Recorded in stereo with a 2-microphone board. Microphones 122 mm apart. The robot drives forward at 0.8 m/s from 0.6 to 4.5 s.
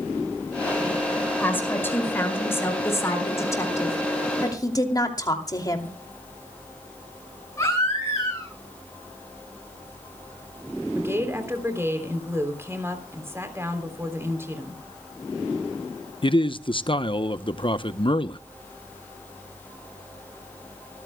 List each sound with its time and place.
1.4 s a woman speaking: 15° left (ahead or behind), 5 m; by 5.9 s 30° left (ahead or behind), 2.5 m
7.6 s a baby crying: 25° left (ahead or behind), 10 m
10.9 s a woman speaking: 20° right (ahead or behind), 3 m
16.2 s a man speaking: 45° left (ahead or behind), 0.8 m